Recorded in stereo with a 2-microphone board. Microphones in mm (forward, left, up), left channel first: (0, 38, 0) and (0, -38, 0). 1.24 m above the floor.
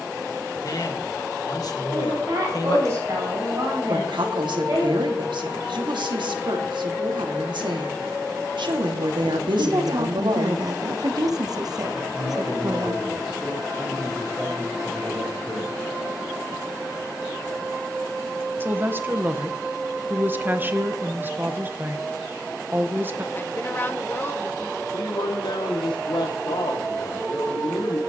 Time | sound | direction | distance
0.6 | a man speaking | 55° left (ahead or behind) | 2.0 m
1.9 | a woman speaking | 35° right (ahead or behind) | 8.5 m
3.9 | a woman speaking | 85° right | 2 m
9.6 | a woman speaking | 55° right (ahead or behind) | 0.9 m
11.9 | a man speaking | 5° left (ahead or behind) | 4.5 m
18.6 | a woman speaking | 25° right (ahead or behind) | 1.2 m
23.3 | a woman speaking | 30° left (ahead or behind) | 1.0 m
24.8 | a man speaking | 80° left | 2 m